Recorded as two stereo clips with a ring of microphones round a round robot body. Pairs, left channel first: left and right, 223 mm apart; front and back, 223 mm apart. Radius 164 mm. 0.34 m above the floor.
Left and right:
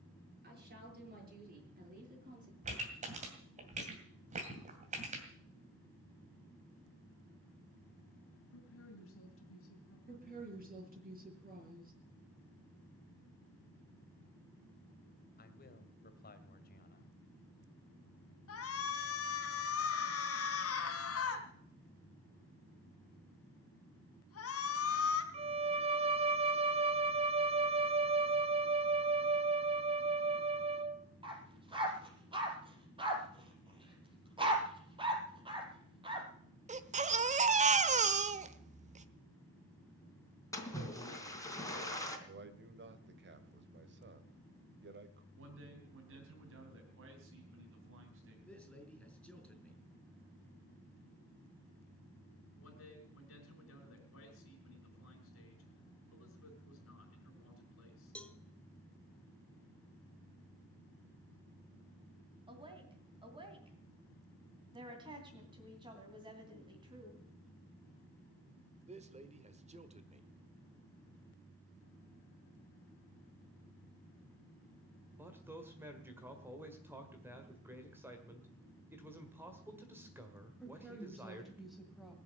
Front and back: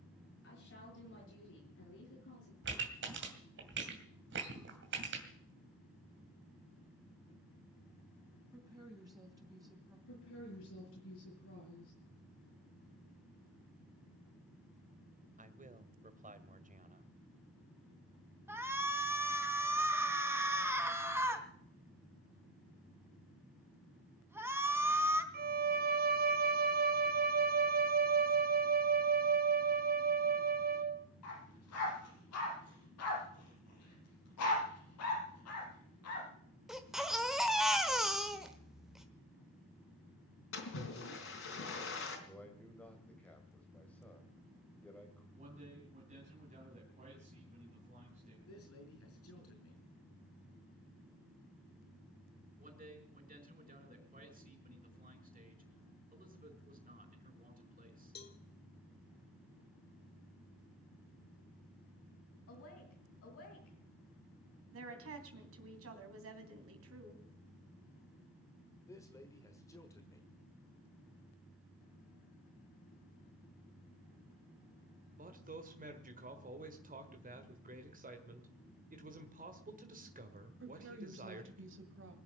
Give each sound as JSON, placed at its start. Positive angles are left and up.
{"t": 0.4, "sound": "a woman speaking", "azimuth_deg": -45, "distance_m": 7.5}
{"t": 2.6, "sound": "a pop", "azimuth_deg": -150, "distance_m": 2.0}
{"t": 8.5, "sound": "a woman speaking", "azimuth_deg": 105, "distance_m": 3.0}
{"t": 10.1, "sound": "a woman speaking", "azimuth_deg": -40, "distance_m": 6.5}
{"t": 15.4, "sound": "a man speaking", "azimuth_deg": 130, "distance_m": 1.6}
{"t": 18.5, "sound": "a shout", "azimuth_deg": 100, "distance_m": 3.0}
{"t": 25.3, "sound": "a violin", "azimuth_deg": -145, "distance_m": 0.7}
{"t": 31.2, "sound": "a dog barking", "azimuth_deg": -25, "distance_m": 4.5}
{"t": 36.7, "sound": "a baby crying", "azimuth_deg": -95, "distance_m": 1.1}
{"t": 40.5, "sound": "a splash", "azimuth_deg": 15, "distance_m": 4.0}
{"t": 42.3, "sound": "a man speaking", "azimuth_deg": -85, "distance_m": 1.9}
{"t": 45.3, "sound": "a man speaking", "azimuth_deg": -115, "distance_m": 3.0}
{"t": 48.5, "sound": "a man speaking", "azimuth_deg": 5, "distance_m": 7.5}
{"t": 52.6, "sound": "a man speaking", "azimuth_deg": 130, "distance_m": 5.0}
{"t": 58.1, "sound": "a cowbell", "azimuth_deg": 5, "distance_m": 1.8}
{"t": 62.5, "sound": "a woman speaking", "azimuth_deg": -25, "distance_m": 3.0}
{"t": 64.7, "sound": "a woman speaking", "azimuth_deg": -165, "distance_m": 2.5}
{"t": 68.9, "sound": "a man speaking", "azimuth_deg": -65, "distance_m": 1.3}
{"t": 75.1, "sound": "a man speaking", "azimuth_deg": -165, "distance_m": 1.8}
{"t": 80.6, "sound": "a woman speaking", "azimuth_deg": 180, "distance_m": 2.0}